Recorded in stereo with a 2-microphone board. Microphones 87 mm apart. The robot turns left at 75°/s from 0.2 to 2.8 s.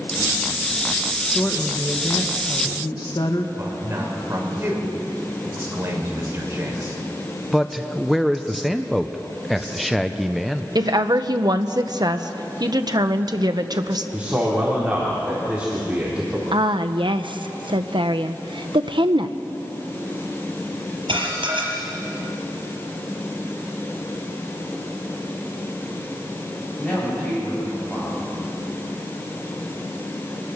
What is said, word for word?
Shortly the advanced potion stuttered. But not from you, exclaimed Mister Jinx. But where is the sandboat? Asked the Shaggy Man. If ever he won success, he determined to give it to Pres- We saw well enough that this would be a difficult... Ah, yes, said Faria. The penknife. Now repeat with me.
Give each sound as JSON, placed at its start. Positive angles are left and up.
{"t": 1.3, "sound": "a woman speaking", "azimuth_deg": 175, "distance_m": 1.6}
{"t": 3.6, "sound": "a man speaking", "side_deg": -30, "distance_m": 5.5}
{"t": 7.5, "sound": "a man speaking", "side_deg": 0, "distance_m": 0.8}
{"t": 10.8, "sound": "a woman speaking", "side_deg": -50, "distance_m": 1.2}
{"t": 14.1, "sound": "a man speaking", "side_deg": -15, "distance_m": 3.5}
{"t": 16.5, "sound": "a woman speaking", "side_deg": -70, "distance_m": 1.0}
{"t": 21.1, "sound": "dishes clattering", "side_deg": -80, "distance_m": 5.5}
{"t": 26.8, "sound": "a woman speaking", "side_deg": 20, "distance_m": 8.5}